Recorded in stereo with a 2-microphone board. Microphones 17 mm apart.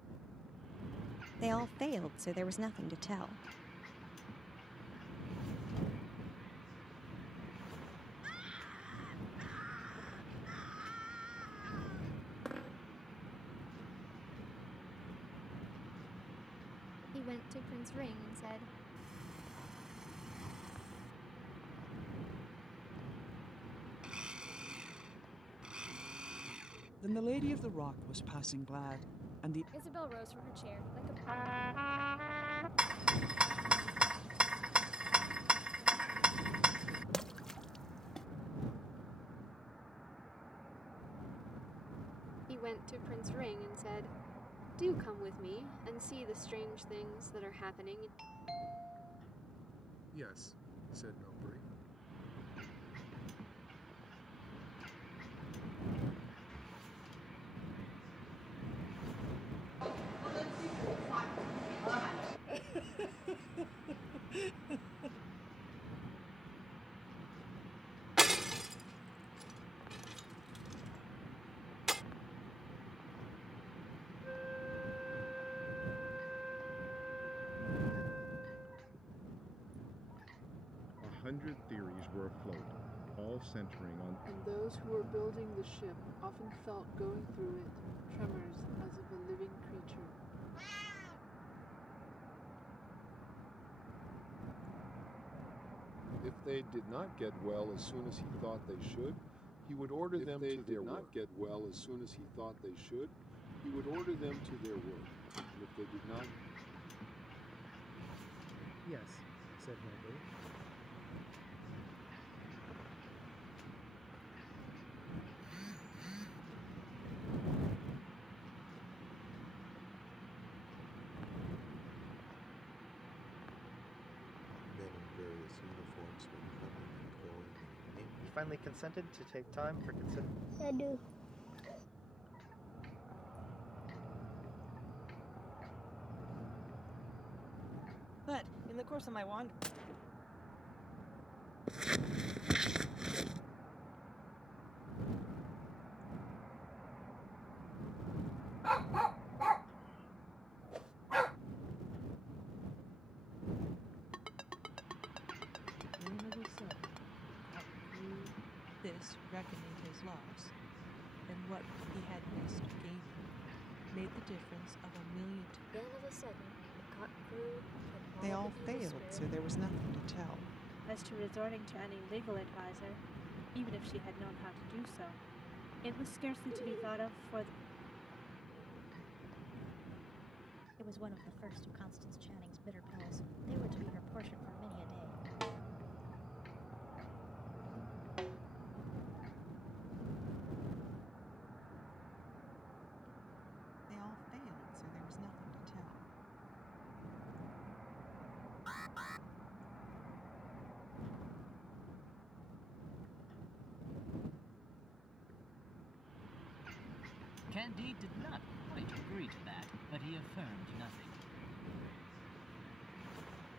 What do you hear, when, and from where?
1.4 s a woman speaking: 20° right (ahead or behind)
8.2 s a scream: 65° right (ahead or behind)
12.4 s a dropped coin: 20° left (ahead or behind)
17.1 s a woman speaking: 25° right (ahead or behind)
19.0 s a sliding door: 35° right (ahead or behind)
24.0 s a blender: 60° right (ahead or behind)
27.0 s a woman speaking: 50° left (ahead or behind)
29.7 s a woman speaking: centre (ahead or behind)
31.3 s a trumpet: 50° right (ahead or behind)
32.8 s a rattle: 75° right (ahead or behind)
37.1 s a splash: 30° left (ahead or behind)
42.5 s a woman speaking: 80° right
48.2 s a doorbell: 35° right (ahead or behind)
50.1 s a man speaking: 25° right (ahead or behind)
56.5 s breathing: 40° left (ahead or behind)
59.8 s a bird: 25° right (ahead or behind)
62.5 s a giggle: 20° left (ahead or behind)
68.2 s breaking glass: 20° right (ahead or behind)
74.2 s a flute: 50° right (ahead or behind)
81.0 s a man speaking: 60° right (ahead or behind)
84.3 s a woman speaking: 80° right
90.5 s a cat meowing: 5° left (ahead or behind)
96.2 s a man speaking: 70° right (ahead or behind)
100.2 s a man speaking: 55° right (ahead or behind)
105.3 s a microwave: 35° right (ahead or behind)
108.8 s a man speaking: 5° right (ahead or behind)
115.3 s a phone buzzing: 45° right (ahead or behind)
124.7 s a man speaking: 25° left (ahead or behind)
128.2 s a man speaking: 70° right (ahead or behind)
130.4 s a child speaking: 50° left (ahead or behind)
138.3 s a man speaking: 30° right (ahead or behind)
139.6 s a gunshot: 50° left (ahead or behind)
141.7 s scissors: 35° right (ahead or behind)
148.6 s a dog barking: 15° left (ahead or behind)
150.7 s a whoosh: 60° right (ahead or behind)
154.1 s a ringtone: 85° right
156.0 s a woman speaking: 65° right (ahead or behind)
158.8 s a woman speaking: 45° right (ahead or behind)
165.7 s a woman speaking: 30° right (ahead or behind)
168.2 s a woman speaking: 10° right (ahead or behind)
170.9 s a woman speaking: 5° right (ahead or behind)
176.5 s laughter: 35° left (ahead or behind)
180.8 s a woman speaking: 45° right (ahead or behind)
185.4 s a snare drum: 15° right (ahead or behind)
188.2 s a snare drum: 55° right (ahead or behind)
193.9 s a woman speaking: 35° right (ahead or behind)
198.7 s an alarm: 20° left (ahead or behind)
207.5 s a man speaking: 65° right (ahead or behind)